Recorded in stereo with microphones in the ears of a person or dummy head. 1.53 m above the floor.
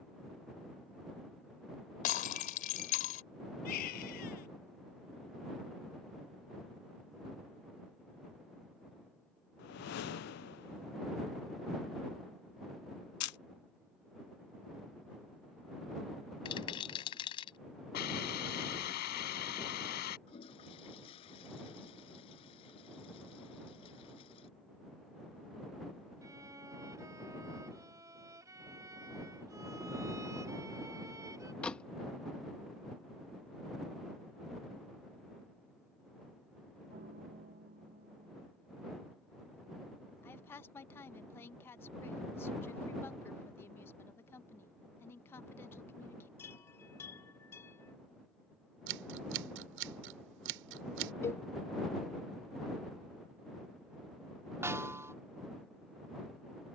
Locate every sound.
2.0 s breaking glass: 50° left (ahead or behind)
3.6 s a baby crying: 55° left (ahead or behind)
9.6 s a whoosh: 70° left (ahead or behind)
13.2 s a camera shutter: 65° left (ahead or behind)
16.4 s a rattle: 30° left (ahead or behind)
17.9 s a hiss: 65° left (ahead or behind)
20.3 s a toilet flushing: 35° left (ahead or behind)
26.2 s a violin: 20° right (ahead or behind)
31.6 s a door slam: 5° left (ahead or behind)
36.9 s a piano: 50° right (ahead or behind)
40.2 s a woman speaking: 15° left (ahead or behind)
46.4 s a chime: 15° left (ahead or behind)
48.9 s scissors: 70° right (ahead or behind)
51.2 s a cowbell: 20° left (ahead or behind)
54.6 s a snare drum: 10° right (ahead or behind)